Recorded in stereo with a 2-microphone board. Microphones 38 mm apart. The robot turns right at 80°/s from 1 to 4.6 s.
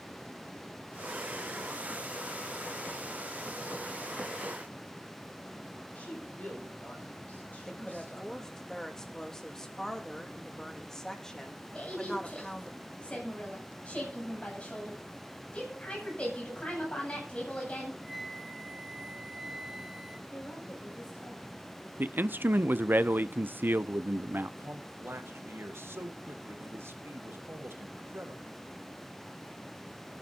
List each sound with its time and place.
6.0 s a woman speaking: 40° left (ahead or behind), 8.5 m
7.7 s a woman speaking: 15° left (ahead or behind), 2 m
11.7 s a woman speaking: 25° left (ahead or behind), 9 m
18.0 s a flute: 10° right (ahead or behind), 1.2 m
20.3 s a woman speaking: 50° left (ahead or behind), 6.5 m
22.0 s a man speaking: 60° right (ahead or behind), 0.6 m
24.6 s a man speaking: 85° right, 1.7 m